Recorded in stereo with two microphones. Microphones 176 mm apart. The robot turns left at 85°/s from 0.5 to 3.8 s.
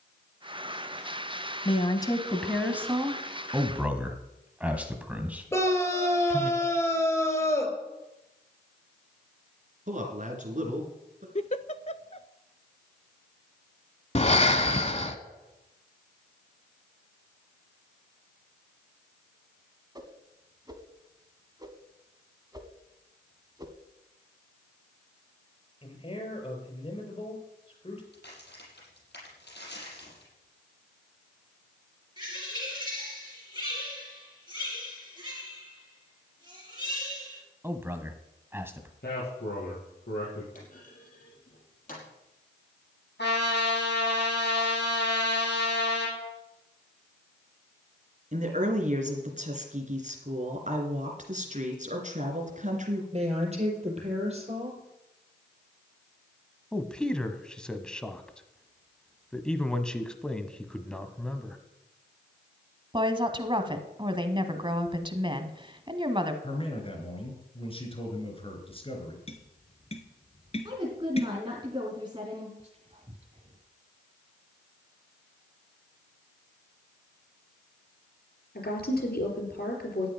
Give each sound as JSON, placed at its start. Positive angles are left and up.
{"t": 1.6, "sound": "a woman speaking", "azimuth_deg": 80, "distance_m": 1.3}
{"t": 3.5, "sound": "a man speaking", "side_deg": -15, "distance_m": 1.0}
{"t": 5.5, "sound": "a scream", "side_deg": 15, "distance_m": 3.0}
{"t": 9.9, "sound": "a man speaking", "side_deg": -45, "distance_m": 3.0}
{"t": 11.3, "sound": "a giggle", "side_deg": 45, "distance_m": 0.5}
{"t": 14.2, "sound": "breathing", "side_deg": 40, "distance_m": 0.9}
{"t": 19.9, "sound": "a whoosh", "side_deg": -25, "distance_m": 1.4}
{"t": 25.8, "sound": "a man speaking", "side_deg": 35, "distance_m": 4.5}
{"t": 28.1, "sound": "a crack", "side_deg": 75, "distance_m": 7.0}
{"t": 32.2, "sound": "a bird", "side_deg": -25, "distance_m": 4.5}
{"t": 37.6, "sound": "a man speaking", "side_deg": -15, "distance_m": 1.1}
{"t": 39.0, "sound": "a man speaking", "side_deg": 70, "distance_m": 6.5}
{"t": 40.5, "sound": "a clunk", "side_deg": 50, "distance_m": 5.5}
{"t": 43.2, "sound": "a trumpet", "side_deg": 80, "distance_m": 8.5}
{"t": 48.3, "sound": "a woman speaking", "side_deg": -45, "distance_m": 2.5}
{"t": 53.1, "sound": "a woman speaking", "side_deg": -40, "distance_m": 4.5}
{"t": 56.7, "sound": "a man speaking", "side_deg": 5, "distance_m": 1.0}
{"t": 62.9, "sound": "a woman speaking", "side_deg": -30, "distance_m": 1.3}
{"t": 66.4, "sound": "a man speaking", "side_deg": 30, "distance_m": 3.5}
{"t": 69.3, "sound": "tapping", "side_deg": 35, "distance_m": 1.7}
{"t": 70.7, "sound": "a woman speaking", "side_deg": -30, "distance_m": 2.5}
{"t": 72.6, "sound": "whispering", "side_deg": -40, "distance_m": 1.2}
{"t": 78.5, "sound": "a woman speaking", "side_deg": 65, "distance_m": 4.0}